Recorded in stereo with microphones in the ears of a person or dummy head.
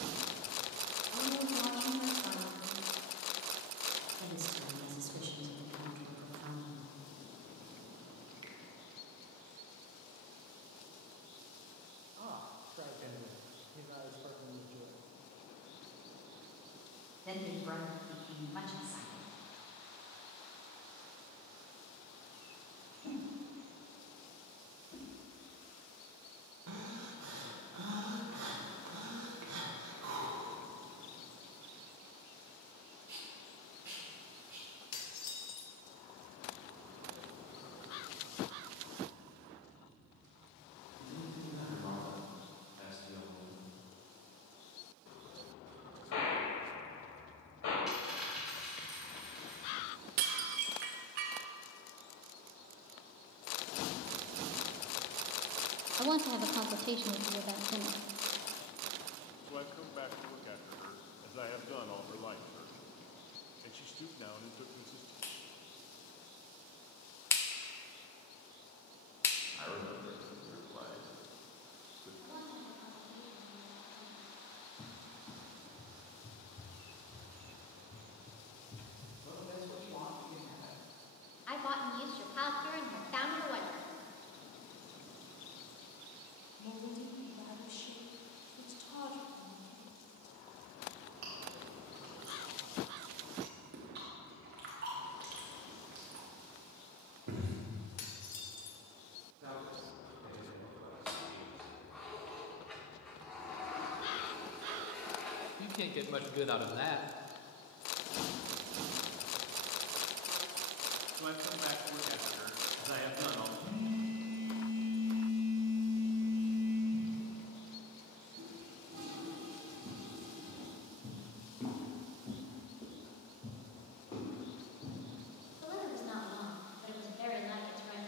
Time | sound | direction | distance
1.1 | a woman speaking | 35° left (ahead or behind) | 1.7 m
4.2 | a woman speaking | 45° right (ahead or behind) | 1.2 m
8.4 | a finger snap | 30° right (ahead or behind) | 0.6 m
12.2 | a man speaking | 30° right (ahead or behind) | 0.8 m
17.2 | a woman speaking | 10° left (ahead or behind) | 2 m
23.0 | a whoosh | 40° left (ahead or behind) | 2.5 m
26.7 | breathing | 60° right (ahead or behind) | 1.1 m
33.1 | tape being pulled | 5° right (ahead or behind) | 3 m
34.9 | dishes clattering | 50° left (ahead or behind) | 1.8 m
41.0 | a man speaking | 80° left | 3 m
46.1 | a gunshot | 75° left (ahead or behind) | 3 m
47.9 | a dropped coin | 5° left (ahead or behind) | 1.5 m
50.2 | dishes clattering | 50° right (ahead or behind) | 0.5 m
56.0 | a woman speaking | 25° right (ahead or behind) | 0.5 m
59.4 | a man speaking | 30° left (ahead or behind) | 0.5 m
65.2 | a clap | 10° left (ahead or behind) | 0.6 m
69.5 | a man speaking | 5° left (ahead or behind) | 1.3 m
72.2 | a woman speaking | 5° right (ahead or behind) | 3 m
74.8 | a cupboard door | 15° left (ahead or behind) | 3 m
79.2 | a woman speaking | 35° left (ahead or behind) | 2 m
81.5 | a woman speaking | 5° left (ahead or behind) | 1.4 m
86.6 | a woman speaking | 75° left (ahead or behind) | 1.4 m
91.2 | chewing | 40° right (ahead or behind) | 1.0 m
98.0 | dishes clattering | 50° left (ahead or behind) | 0.9 m
99.4 | a man speaking | 50° right (ahead or behind) | 2.5 m
100.9 | keys jangling | 10° left (ahead or behind) | 1.1 m
105.6 | a man speaking | 60° left (ahead or behind) | 0.6 m
111.2 | a man speaking | 55° right (ahead or behind) | 0.8 m
113.6 | a phone buzzing | 10° right (ahead or behind) | 1.9 m
118.3 | a toilet flushing | 45° right (ahead or behind) | 2 m
119.7 | footsteps | 30° right (ahead or behind) | 2.5 m
125.6 | a woman speaking | 75° left (ahead or behind) | 2 m